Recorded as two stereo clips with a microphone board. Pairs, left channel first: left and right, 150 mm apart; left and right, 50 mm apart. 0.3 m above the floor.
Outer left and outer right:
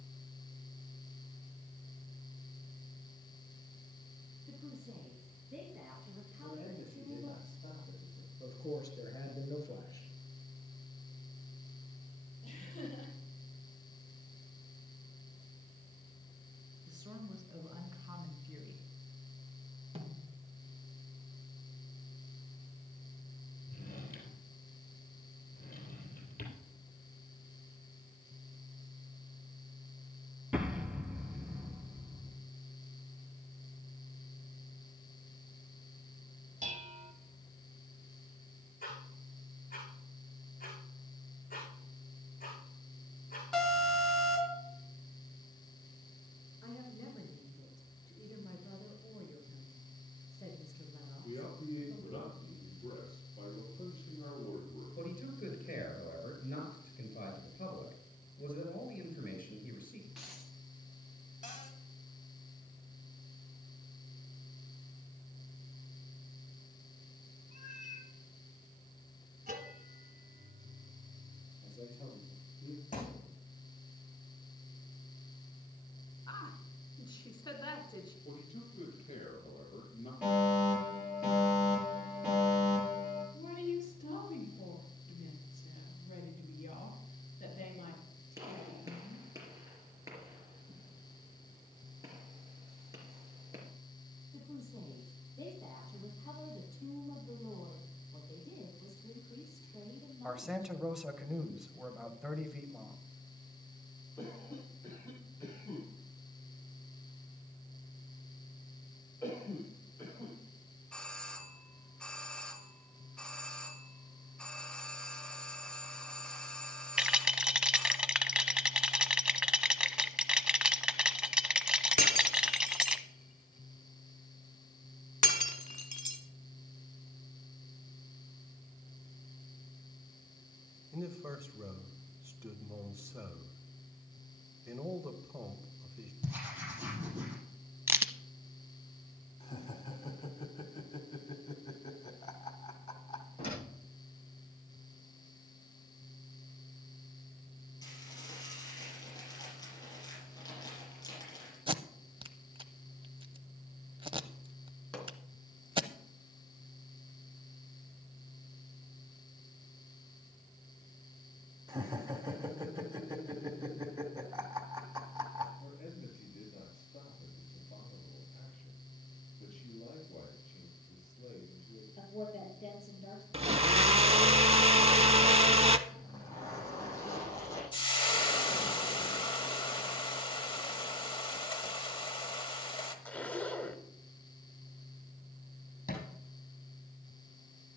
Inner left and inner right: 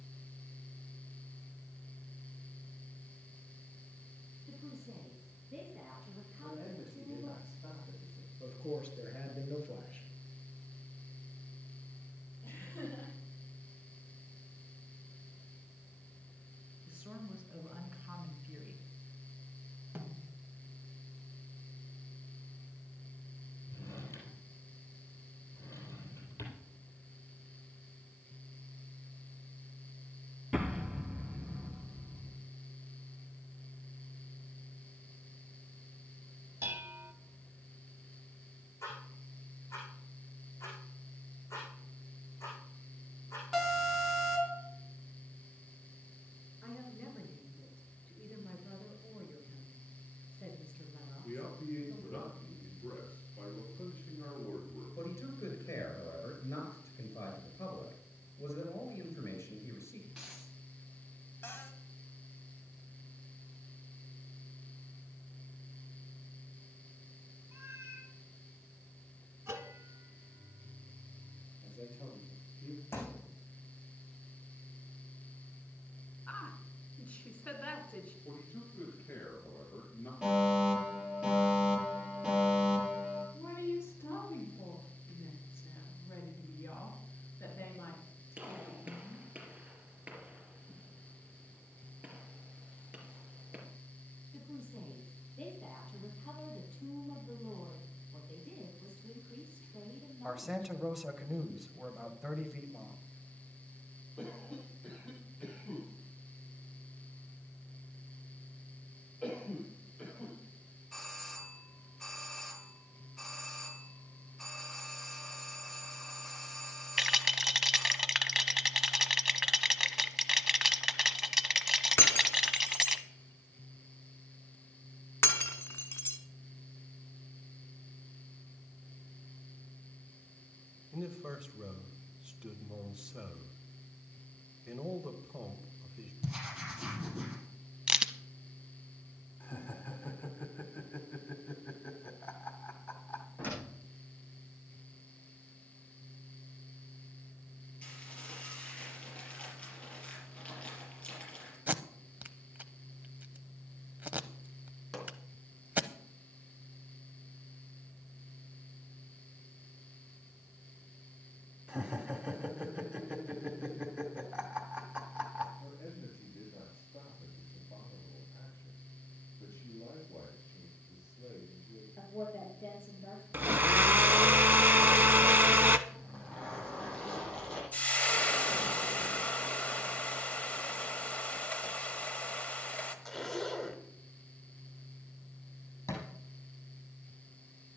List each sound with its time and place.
4.5 s a woman speaking: centre (ahead or behind), 3.5 m; by 7.4 s 20° right (ahead or behind), 4.5 m
6.4 s a man speaking: 55° left (ahead or behind), 7.5 m
8.4 s a man speaking: 25° left (ahead or behind), 4.5 m
12.4 s laughter: 50° left (ahead or behind), 8 m
16.9 s a woman speaking: 25° right (ahead or behind), 3.5 m
19.9 s a snare drum: 40° right (ahead or behind), 1.6 m
23.7 s a drawer: 85° left, 3 m
30.5 s an explosion: 10° right (ahead or behind), 1.5 m
36.6 s dishes clattering: 55° right (ahead or behind), 1.0 m
38.8 s ticking: 75° left (ahead or behind), 6.5 m
43.5 s an alarm: 5° left (ahead or behind), 3.5 m
46.6 s a woman speaking: 25° left (ahead or behind), 4 m
51.2 s a man speaking: 40° left (ahead or behind), 5.5 m
55.0 s a man speaking: 75° left (ahead or behind), 5 m
60.1 s a dropped coin: 5° right (ahead or behind), 6.5 m
61.4 s a cupboard door: 55° left (ahead or behind), 1.7 m
67.5 s a cat meowing: 60° right (ahead or behind), 1.6 m
69.5 s a bell: 75° right (ahead or behind), 1.3 m
71.6 s a man speaking: 35° left (ahead or behind), 6 m
72.9 s a thud: 55° left (ahead or behind), 4.5 m
76.3 s a woman speaking: 30° left (ahead or behind), 2.5 m
78.2 s a man speaking: 50° left (ahead or behind), 5.5 m
80.2 s a fire alarm: 10° right (ahead or behind), 9.5 m
83.3 s a woman speaking: 60° left (ahead or behind), 5 m
88.4 s a gunshot: 20° right (ahead or behind), 3.5 m
94.3 s a woman speaking: 20° left (ahead or behind), 9 m
100.2 s a man speaking: 5° right (ahead or behind), 1.6 m
104.2 s a cough: 15° left (ahead or behind), 9.5 m
110.9 s a doorbell: 5° left (ahead or behind), 1.9 m
117.0 s a rattle: 5° right (ahead or behind), 0.6 m
122.0 s breaking glass: 55° left (ahead or behind), 1.2 m
130.9 s a man speaking: 15° right (ahead or behind), 1.4 m
136.2 s writing: 15° right (ahead or behind), 4.5 m
137.9 s a crack: 15° right (ahead or behind), 0.7 m
139.4 s laughter: 45° left (ahead or behind), 1.4 m
143.4 s a door slam: 40° left (ahead or behind), 9.5 m
147.8 s dishes clattering: 25° left (ahead or behind), 4.5 m
151.7 s tape being pulled: 35° right (ahead or behind), 0.6 m
154.9 s a pop: 5° left (ahead or behind), 3.5 m
161.7 s laughter: 30° right (ahead or behind), 1.5 m
165.6 s a man speaking: 65° left (ahead or behind), 5 m
172.0 s a woman speaking: 50° left (ahead or behind), 7.5 m
173.3 s a blender: 45° right (ahead or behind), 0.5 m
175.9 s a zipper: 20° left (ahead or behind), 8.5 m
177.7 s frying: 35° left (ahead or behind), 1.4 m
183.1 s a zipper: 10° left (ahead or behind), 1.2 m
185.9 s a thud: 80° left, 3 m